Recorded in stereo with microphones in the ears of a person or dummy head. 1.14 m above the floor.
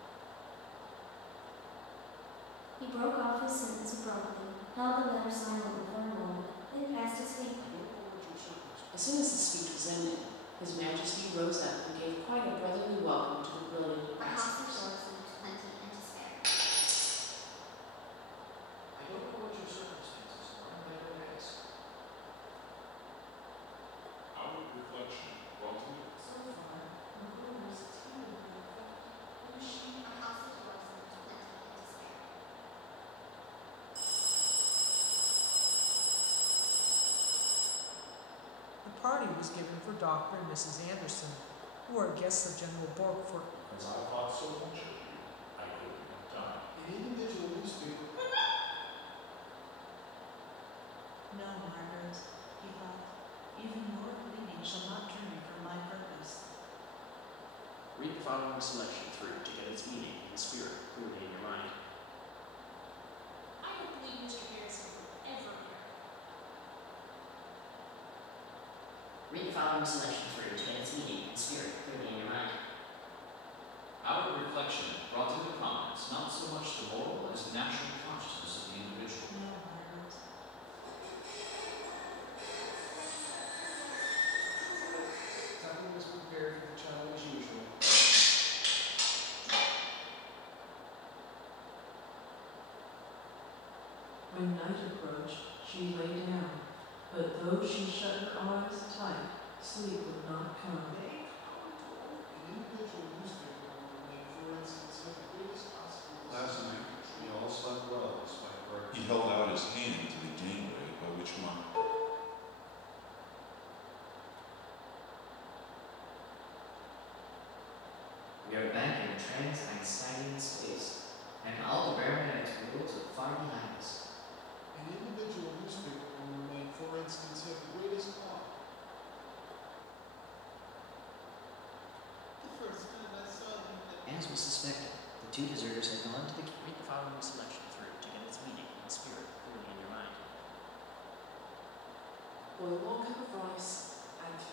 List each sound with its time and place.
2.8 s a woman speaking: 25° right (ahead or behind), 1.0 m; by 7.5 s 35° right (ahead or behind), 1.8 m
7.6 s a man speaking: 20° right (ahead or behind), 0.6 m
8.9 s a woman speaking: 40° right (ahead or behind), 0.9 m
14.2 s a woman speaking: 15° right (ahead or behind), 1.2 m
16.4 s a dropped coin: 40° right (ahead or behind), 0.5 m
18.9 s a man speaking: 20° right (ahead or behind), 1.4 m
24.3 s a man speaking: 35° right (ahead or behind), 1.8 m
26.2 s a woman speaking: 65° right (ahead or behind), 1.3 m
30.0 s a woman speaking: 55° right (ahead or behind), 1.3 m
34.0 s a bell: 35° right (ahead or behind), 0.6 m
38.9 s a woman speaking: 75° left (ahead or behind), 0.5 m
43.5 s a man speaking: 65° right (ahead or behind), 1.7 m
46.8 s a man speaking: 60° right (ahead or behind), 1.7 m
48.2 s a giggle: 80° right, 1.7 m
51.3 s a woman speaking: 5° right (ahead or behind), 0.9 m
58.0 s a man speaking: 20° left (ahead or behind), 0.8 m
63.6 s a woman speaking: 65° right (ahead or behind), 0.9 m
69.3 s a man speaking: 30° right (ahead or behind), 1.3 m
74.0 s a man speaking: 55° right (ahead or behind), 1.6 m
79.3 s a woman speaking: 35° right (ahead or behind), 1.1 m
80.7 s a squeak: 40° right (ahead or behind), 0.6 m
85.6 s a man speaking: 55° right (ahead or behind), 1.2 m
87.8 s crushing: 55° right (ahead or behind), 1.7 m
94.3 s a woman speaking: 5° right (ahead or behind), 1.2 m
100.9 s a woman speaking: 60° right (ahead or behind), 1.0 m
102.3 s a man speaking: 15° right (ahead or behind), 1.9 m
106.3 s a man speaking: 25° right (ahead or behind), 1.7 m
108.9 s a man speaking: 40° left (ahead or behind), 0.7 m
111.7 s dishes clattering: 20° left (ahead or behind), 1.1 m
118.5 s a man speaking: 30° right (ahead or behind), 1.9 m
124.7 s a man speaking: 20° left (ahead or behind), 0.6 m
128.2 s a man speaking: 60° right (ahead or behind), 1.8 m
132.4 s a man speaking: 35° left (ahead or behind), 0.9 m
134.1 s a man speaking: 5° right (ahead or behind), 0.5 m
136.6 s a man speaking: 80° left, 0.6 m
142.6 s a woman speaking: 15° right (ahead or behind), 0.7 m